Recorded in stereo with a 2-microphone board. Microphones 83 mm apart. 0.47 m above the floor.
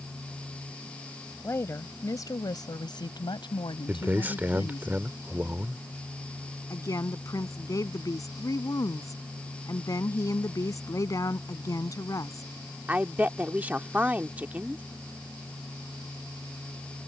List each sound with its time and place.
1.4 s a woman speaking: 30° left (ahead or behind); by 4.9 s 75° left (ahead or behind)
3.9 s a man speaking: 20° right (ahead or behind)
6.7 s a woman speaking: 45° left (ahead or behind)
12.9 s a woman speaking: 20° right (ahead or behind)